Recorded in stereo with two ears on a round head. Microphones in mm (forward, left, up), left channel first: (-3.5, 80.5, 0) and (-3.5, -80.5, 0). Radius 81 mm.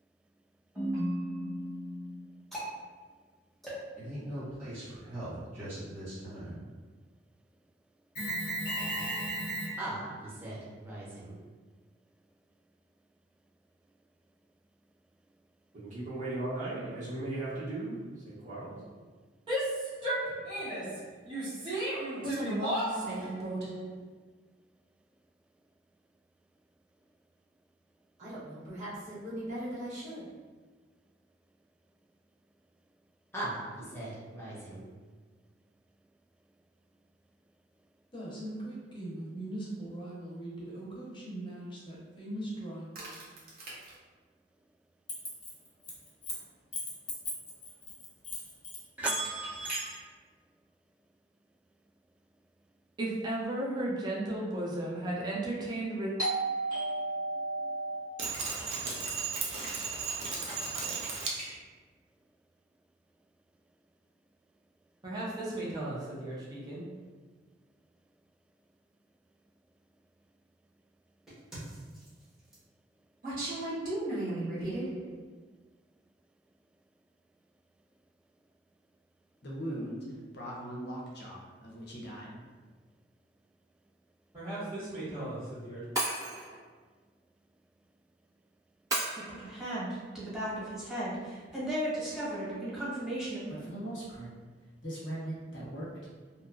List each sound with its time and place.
0.8 s a ringtone: 10° right (ahead or behind), 1.8 m
2.5 s ticking: centre (ahead or behind), 0.8 m
4.0 s a man speaking: 10° right (ahead or behind), 1.8 m
8.2 s an alarm: 50° left (ahead or behind), 1.1 m
9.8 s a woman speaking: 10° right (ahead or behind), 0.7 m
15.7 s a man speaking: 45° right (ahead or behind), 1.3 m
19.5 s a shout: 25° right (ahead or behind), 0.8 m
22.2 s a woman speaking: 55° right (ahead or behind), 0.8 m
28.2 s a woman speaking: 40° right (ahead or behind), 1.2 m
33.3 s a woman speaking: 15° left (ahead or behind), 0.8 m
38.1 s a woman speaking: 25° left (ahead or behind), 0.6 m
43.0 s a crack: 55° right (ahead or behind), 0.8 m
45.1 s keys jangling: 30° left (ahead or behind), 0.7 m
49.0 s a bell: 10° right (ahead or behind), 0.5 m
53.0 s a woman speaking: 20° right (ahead or behind), 0.5 m
56.2 s a doorbell: 15° right (ahead or behind), 2.0 m
58.2 s dripping: 35° right (ahead or behind), 0.6 m
61.4 s dripping: 5° right (ahead or behind), 1.4 m
65.0 s a man speaking: 20° right (ahead or behind), 0.6 m
71.3 s a crack: centre (ahead or behind), 1.2 m
73.2 s a woman speaking: 50° right (ahead or behind), 1.6 m
79.4 s a man speaking: 60° left (ahead or behind), 0.6 m
84.3 s a man speaking: 20° right (ahead or behind), 1.5 m
86.0 s breaking glass: 20° right (ahead or behind), 1.3 m
89.2 s a woman speaking: 5° right (ahead or behind), 0.9 m
93.5 s a man speaking: 75° left (ahead or behind), 1.1 m